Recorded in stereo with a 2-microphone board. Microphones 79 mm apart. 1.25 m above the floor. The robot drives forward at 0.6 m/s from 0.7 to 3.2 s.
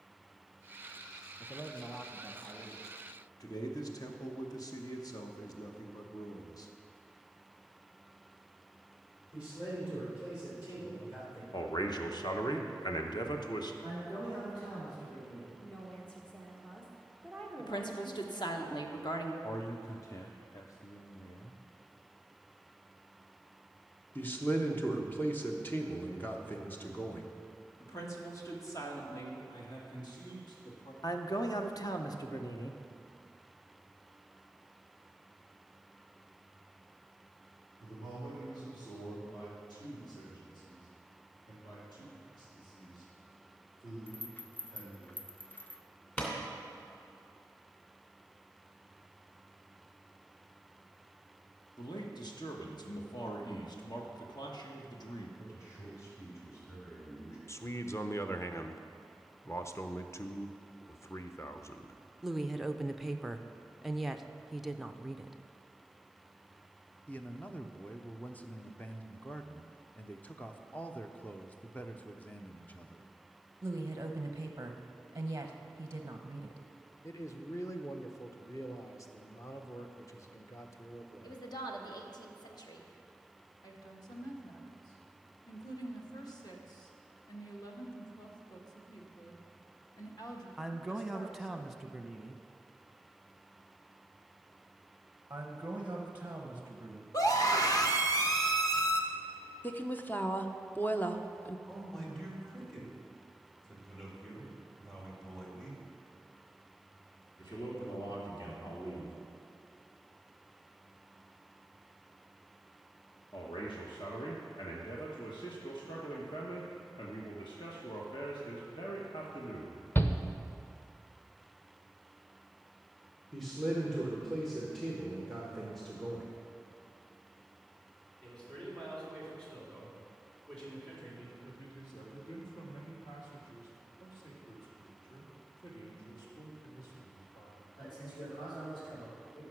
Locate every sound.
1.4 s a man speaking: 35° left (ahead or behind), 0.6 m; by 2.9 s 15° left (ahead or behind), 1.4 m
3.4 s a man speaking: 50° left (ahead or behind), 0.9 m
9.3 s a man speaking: 55° left (ahead or behind), 3.5 m
11.5 s a man speaking: 65° left (ahead or behind), 0.9 m
13.8 s a man speaking: 85° left, 3.5 m
15.6 s a woman speaking: 15° left (ahead or behind), 1.4 m
17.6 s a woman speaking: 70° left (ahead or behind), 1.0 m
19.4 s a man speaking: 45° left (ahead or behind), 0.7 m
24.1 s a man speaking: 25° left (ahead or behind), 1.1 m
27.8 s a woman speaking: 45° left (ahead or behind), 1.7 m
29.5 s a man speaking: 65° left (ahead or behind), 2 m
31.0 s a man speaking: 55° left (ahead or behind), 0.9 m
37.8 s a man speaking: 70° left (ahead or behind), 4 m
44.1 s a rattle: 25° left (ahead or behind), 0.6 m
46.2 s a pop: 20° left (ahead or behind), 2.5 m
51.8 s a man speaking: 60° left (ahead or behind), 1.2 m
55.4 s a man speaking: 40° left (ahead or behind), 3 m
57.5 s a man speaking: 35° left (ahead or behind), 0.6 m
62.2 s a woman speaking: centre (ahead or behind), 0.6 m
67.1 s a man speaking: 20° left (ahead or behind), 0.7 m
73.6 s a woman speaking: 35° right (ahead or behind), 0.8 m
77.0 s a man speaking: 45° left (ahead or behind), 0.9 m
81.2 s a woman speaking: 60° left (ahead or behind), 1.3 m
83.6 s a woman speaking: 55° left (ahead or behind), 1.4 m
90.6 s a man speaking: centre (ahead or behind), 0.7 m
95.3 s a man speaking: 20° right (ahead or behind), 1.1 m
97.1 s a scream: 50° left (ahead or behind), 1.2 m
99.6 s a woman speaking: 25° left (ahead or behind), 0.7 m
101.7 s a man speaking: 5° left (ahead or behind), 2.5 m
107.4 s a man speaking: 70° left (ahead or behind), 2.5 m
113.3 s a man speaking: 85° left, 1.1 m
120.0 s a shout: 30° left (ahead or behind), 0.8 m
123.3 s a man speaking: 5° left (ahead or behind), 1.3 m
128.2 s a man speaking: 10° left (ahead or behind), 3.5 m
131.4 s a man speaking: 65° left (ahead or behind), 2.5 m
137.8 s a man speaking: 75° left (ahead or behind), 4.5 m